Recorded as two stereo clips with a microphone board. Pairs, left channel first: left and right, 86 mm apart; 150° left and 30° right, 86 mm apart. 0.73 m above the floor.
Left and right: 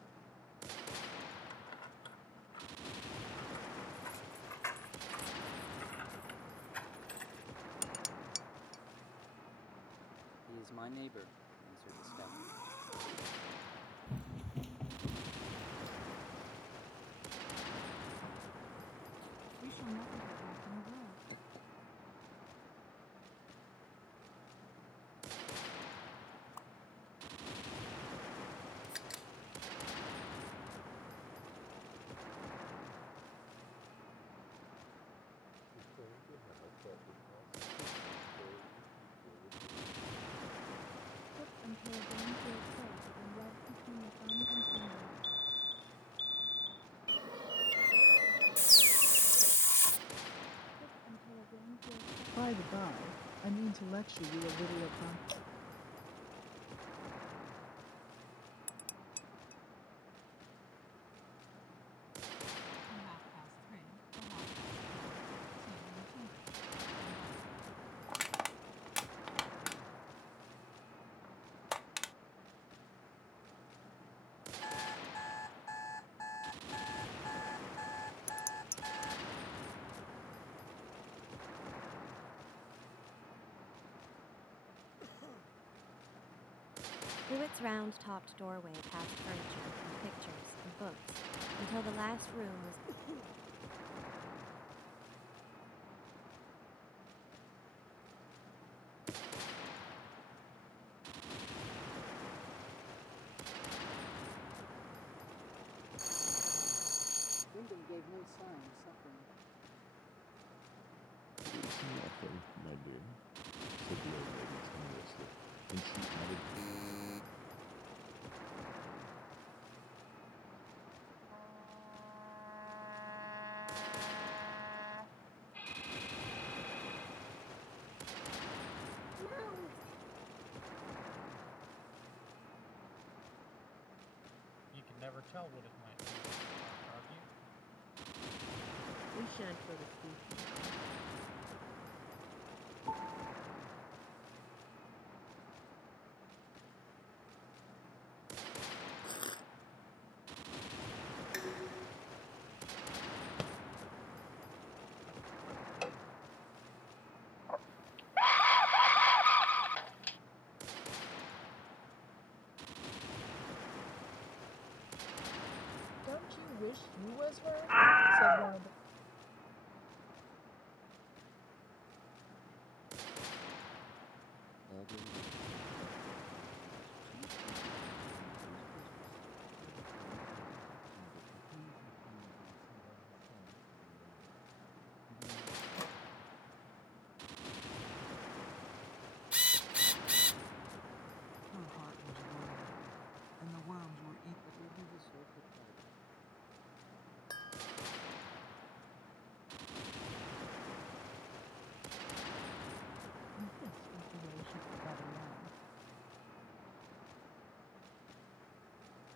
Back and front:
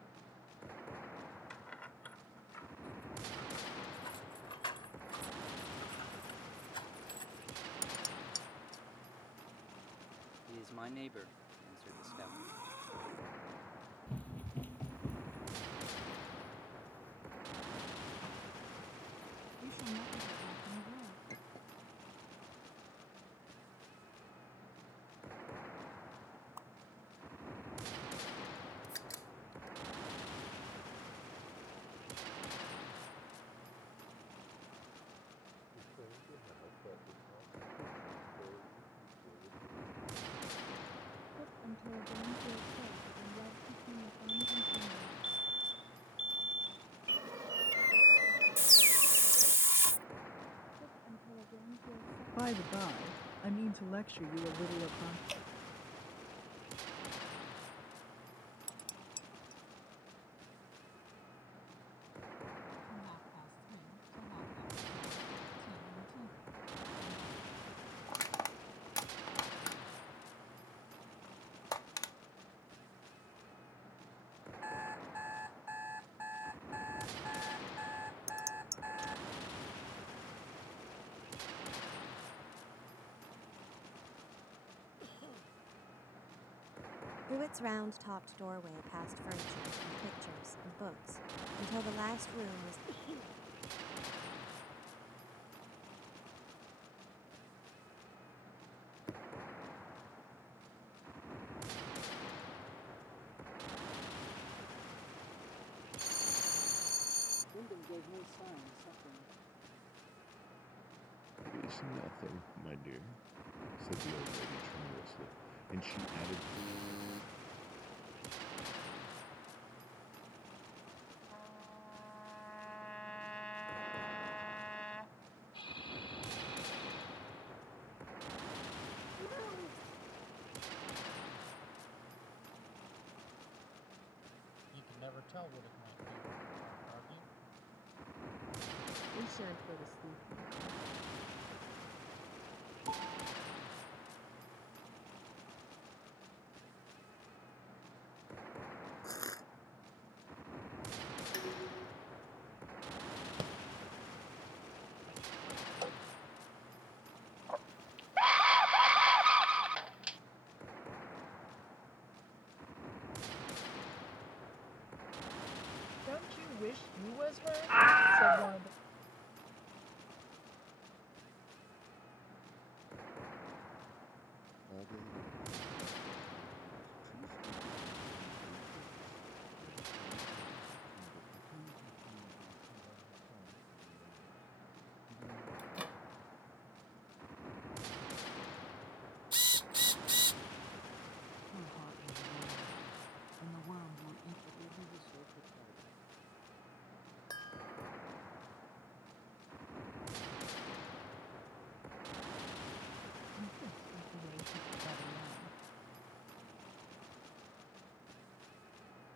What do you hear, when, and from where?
1.5 s keys jangling: 70° left; by 7.5 s 170° left
7.8 s dishes clattering: 175° right
10.5 s a man speaking: 60° left
11.9 s a zipper: 30° left
14.1 s running footsteps: 150° right; by 20.4 s 75° left
19.6 s a woman speaking: 30° left
21.3 s a clink: 105° left
26.6 s a whoosh: 30° left
28.8 s a crack: 170° right
35.8 s a man speaking: 110° left
41.4 s a woman speaking: 10° left
44.3 s a fire alarm: 35° left
47.1 s a bird: 75° right
48.6 s a hiss: 30° left
50.8 s a woman speaking: 90° left
52.4 s a woman speaking: 85° left
55.3 s dripping: 55° left
58.7 s dishes clattering: 155° left
62.9 s a woman speaking: 170° left
68.1 s crushing: 175° right
74.6 s an alarm clock: 35° left
78.3 s dishes clattering: 30° left
85.0 s a cough: 140° left
87.3 s a woman speaking: 35° right
92.9 s a cough: 145° left
99.1 s tapping: 170° right
106.0 s a bell: 5° right
107.5 s a man speaking: 125° left
111.5 s a man speaking: 70° left
116.6 s a buzzer: 5° right
121.3 s a trumpet: 135° right
125.5 s an alarm: 160° left
129.2 s a child speaking: 160° right
134.7 s a man speaking: 160° left
139.2 s a woman speaking: 15° left
142.9 s a piano: 40° right
149.0 s crushing: 105° left
151.3 s dishes clattering: 175° right
153.4 s a rattle: 10° right
157.5 s a scream: 35° left
166.1 s a woman speaking: 70° left
167.7 s a scream: 55° right
174.7 s a man speaking: 105° left
181.3 s a man speaking: 50° left
185.6 s a microwave: 40° left
189.3 s a drill: 15° right
191.5 s a woman speaking: 175° left
194.4 s a man speaking: 120° left
197.3 s a chime: 115° left
203.4 s a woman speaking: 10° left